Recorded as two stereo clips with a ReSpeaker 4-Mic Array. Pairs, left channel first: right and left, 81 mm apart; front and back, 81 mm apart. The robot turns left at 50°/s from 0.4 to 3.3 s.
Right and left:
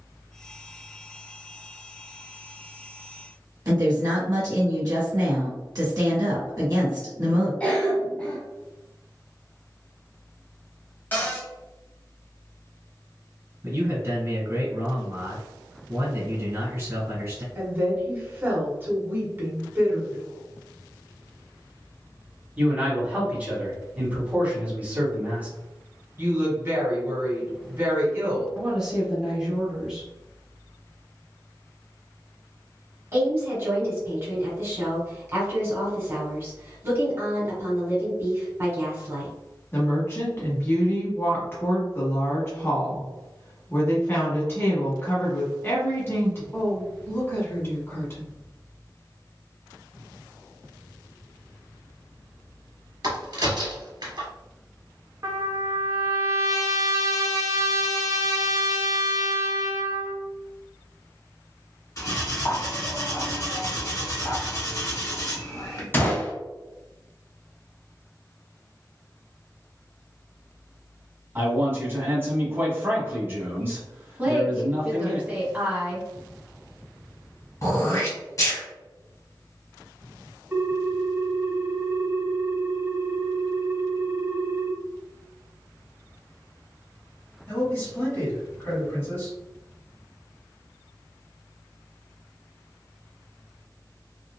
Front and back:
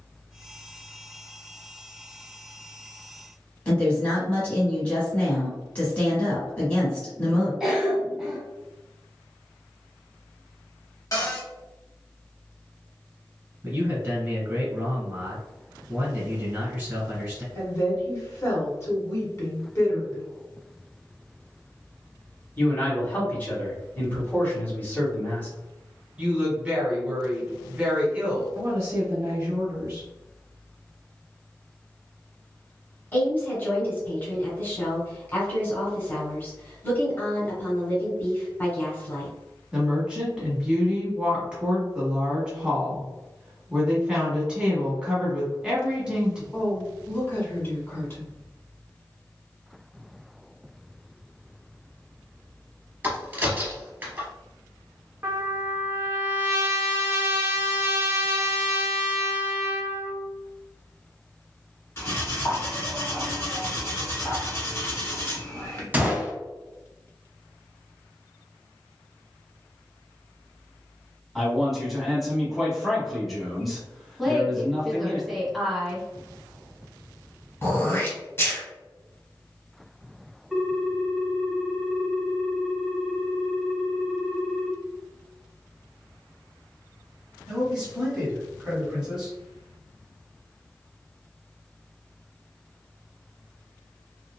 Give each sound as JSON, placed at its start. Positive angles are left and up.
{"t": 3.6, "sound": "a woman speaking", "azimuth_deg": 60, "distance_m": 1.5}
{"t": 7.6, "sound": "a cough", "azimuth_deg": -115, "distance_m": 1.1}
{"t": 11.1, "sound": "a cupboard door", "azimuth_deg": -30, "distance_m": 1.3}
{"t": 13.6, "sound": "a man speaking", "azimuth_deg": 120, "distance_m": 1.9}
{"t": 17.6, "sound": "a woman speaking", "azimuth_deg": 35, "distance_m": 1.3}
{"t": 22.6, "sound": "a man speaking", "azimuth_deg": 40, "distance_m": 1.4}
{"t": 26.2, "sound": "a woman speaking", "azimuth_deg": 115, "distance_m": 1.7}
{"t": 28.6, "sound": "a woman speaking", "azimuth_deg": 165, "distance_m": 1.1}
{"t": 33.1, "sound": "a woman speaking", "azimuth_deg": 50, "distance_m": 1.6}
{"t": 39.7, "sound": "a woman speaking", "azimuth_deg": -115, "distance_m": 1.2}
{"t": 46.5, "sound": "a woman speaking", "azimuth_deg": -50, "distance_m": 1.4}
{"t": 53.0, "sound": "a crack", "azimuth_deg": 115, "distance_m": 1.2}
{"t": 55.2, "sound": "a trumpet", "azimuth_deg": 125, "distance_m": 0.7}
{"t": 62.0, "sound": "cutlery clinking", "azimuth_deg": -50, "distance_m": 1.2}
{"t": 65.9, "sound": "a gunshot", "azimuth_deg": -130, "distance_m": 0.8}
{"t": 71.3, "sound": "a man speaking", "azimuth_deg": 90, "distance_m": 1.2}
{"t": 74.2, "sound": "a woman speaking", "azimuth_deg": 90, "distance_m": 1.1}
{"t": 77.6, "sound": "throat clearing", "azimuth_deg": -55, "distance_m": 1.7}
{"t": 80.5, "sound": "a ringtone", "azimuth_deg": 100, "distance_m": 0.5}
{"t": 87.5, "sound": "a man speaking", "azimuth_deg": -110, "distance_m": 1.9}